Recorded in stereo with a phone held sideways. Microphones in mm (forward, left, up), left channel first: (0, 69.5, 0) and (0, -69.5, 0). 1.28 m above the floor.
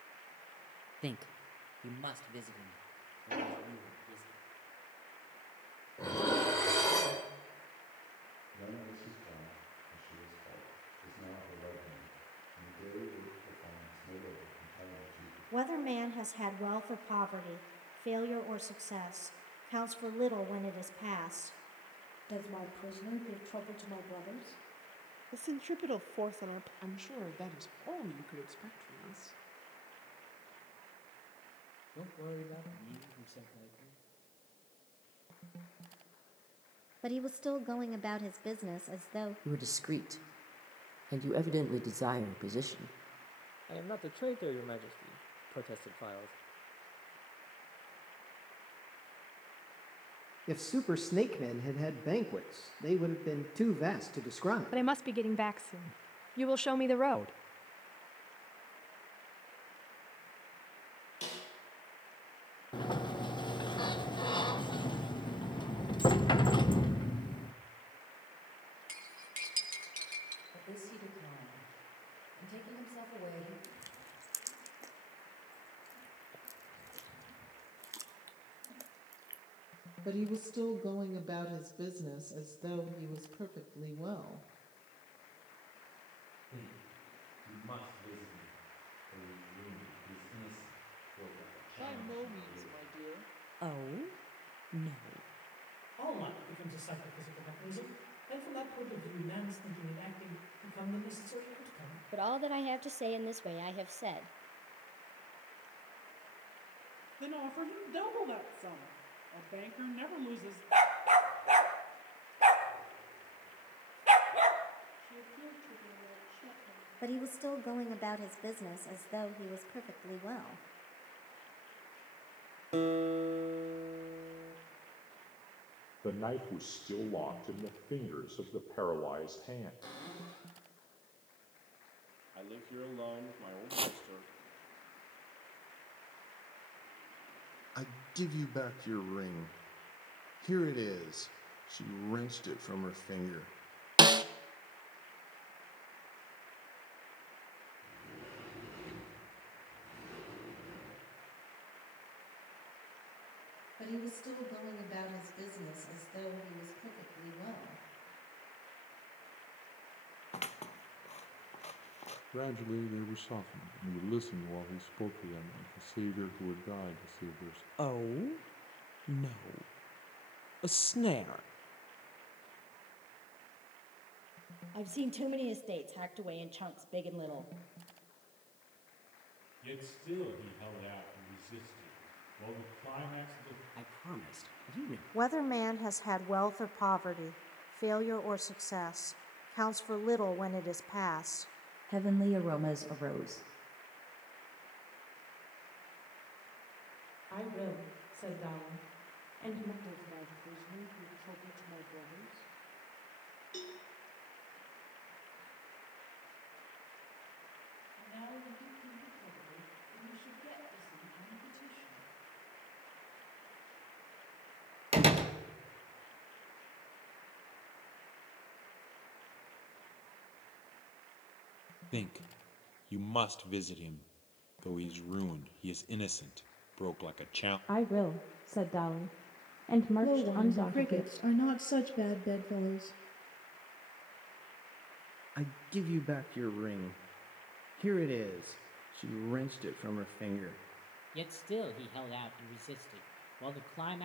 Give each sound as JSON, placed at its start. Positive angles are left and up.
{"t": 1.0, "sound": "a man speaking", "side_deg": -5, "distance_m": 0.7}
{"t": 3.3, "sound": "an explosion", "side_deg": -80, "distance_m": 4.0}
{"t": 6.0, "sound": "dishes clattering", "side_deg": 25, "distance_m": 3.5}
{"t": 8.5, "sound": "a man speaking", "side_deg": 65, "distance_m": 5.5}
{"t": 15.5, "sound": "a woman speaking", "side_deg": -55, "distance_m": 2.0}
{"t": 22.3, "sound": "a woman speaking", "side_deg": 40, "distance_m": 3.5}
{"t": 25.3, "sound": "a woman speaking", "side_deg": -55, "distance_m": 0.8}
{"t": 26.8, "sound": "a woman speaking", "side_deg": -5, "distance_m": 1.5}
{"t": 31.9, "sound": "a man speaking", "side_deg": 50, "distance_m": 2.0}
{"t": 37.0, "sound": "a woman speaking", "side_deg": -10, "distance_m": 0.6}
{"t": 39.5, "sound": "a man speaking", "side_deg": -25, "distance_m": 1.1}
{"t": 43.7, "sound": "a man speaking", "side_deg": 35, "distance_m": 0.6}
{"t": 50.5, "sound": "a man speaking", "side_deg": 0, "distance_m": 1.0}
{"t": 54.7, "sound": "a woman speaking", "side_deg": 5, "distance_m": 0.5}
{"t": 61.2, "sound": "a snare drum", "side_deg": 55, "distance_m": 7.0}
{"t": 62.7, "sound": "a sliding door", "side_deg": 35, "distance_m": 0.6}
{"t": 68.9, "sound": "cutlery clinking", "side_deg": -85, "distance_m": 3.5}
{"t": 70.5, "sound": "a woman speaking", "side_deg": 75, "distance_m": 5.5}
{"t": 73.6, "sound": "crushing", "side_deg": -20, "distance_m": 0.9}
{"t": 80.0, "sound": "a woman speaking", "side_deg": -30, "distance_m": 1.9}
{"t": 86.5, "sound": "a man speaking", "side_deg": 35, "distance_m": 5.5}
{"t": 91.8, "sound": "a woman speaking", "side_deg": -50, "distance_m": 2.5}
{"t": 93.6, "sound": "a woman speaking", "side_deg": -40, "distance_m": 0.8}
{"t": 96.0, "sound": "a man speaking", "side_deg": 60, "distance_m": 7.0}
{"t": 102.1, "sound": "a woman speaking", "side_deg": -55, "distance_m": 0.7}
{"t": 107.2, "sound": "a woman speaking", "side_deg": -65, "distance_m": 3.0}
{"t": 110.7, "sound": "a dog barking", "side_deg": -60, "distance_m": 1.8}
{"t": 115.0, "sound": "a woman speaking", "side_deg": -55, "distance_m": 4.0}
{"t": 117.0, "sound": "a woman speaking", "side_deg": 15, "distance_m": 1.9}
{"t": 122.7, "sound": "a guitar", "side_deg": -55, "distance_m": 1.6}
{"t": 126.0, "sound": "a man speaking", "side_deg": 30, "distance_m": 1.5}
{"t": 129.8, "sound": "a cupboard door", "side_deg": 30, "distance_m": 7.0}
{"t": 132.3, "sound": "a man speaking", "side_deg": -45, "distance_m": 2.0}
{"t": 133.7, "sound": "chopping", "side_deg": -40, "distance_m": 0.8}
{"t": 137.8, "sound": "a man speaking", "side_deg": 30, "distance_m": 1.2}
{"t": 144.0, "sound": "a snare drum", "side_deg": -30, "distance_m": 0.7}
{"t": 147.8, "sound": "a sliding door", "side_deg": 20, "distance_m": 7.0}
{"t": 153.8, "sound": "a woman speaking", "side_deg": 85, "distance_m": 7.5}
{"t": 160.3, "sound": "scissors", "side_deg": 50, "distance_m": 0.6}
{"t": 162.3, "sound": "a man speaking", "side_deg": 45, "distance_m": 1.1}
{"t": 167.8, "sound": "a woman speaking", "side_deg": 40, "distance_m": 0.6}
{"t": 174.7, "sound": "a woman speaking", "side_deg": -50, "distance_m": 1.9}
{"t": 179.6, "sound": "a man speaking", "side_deg": 80, "distance_m": 8.0}
{"t": 183.8, "sound": "a woman speaking", "side_deg": 0, "distance_m": 1.1}
{"t": 185.1, "sound": "a woman speaking", "side_deg": 25, "distance_m": 0.8}
{"t": 191.9, "sound": "a woman speaking", "side_deg": -20, "distance_m": 1.2}
{"t": 197.3, "sound": "a woman speaking", "side_deg": 10, "distance_m": 5.0}
{"t": 199.8, "sound": "a woman speaking", "side_deg": -50, "distance_m": 3.5}
{"t": 203.5, "sound": "a cowbell", "side_deg": 65, "distance_m": 4.0}
{"t": 208.0, "sound": "a woman speaking", "side_deg": 75, "distance_m": 8.0}
{"t": 214.9, "sound": "a door slam", "side_deg": -45, "distance_m": 1.8}
{"t": 221.9, "sound": "a man speaking", "side_deg": 50, "distance_m": 0.7}
{"t": 227.7, "sound": "a woman speaking", "side_deg": 25, "distance_m": 1.0}
{"t": 230.0, "sound": "a woman speaking", "side_deg": 70, "distance_m": 1.3}
{"t": 235.3, "sound": "a man speaking", "side_deg": -10, "distance_m": 0.8}
{"t": 241.1, "sound": "a man speaking", "side_deg": 45, "distance_m": 1.3}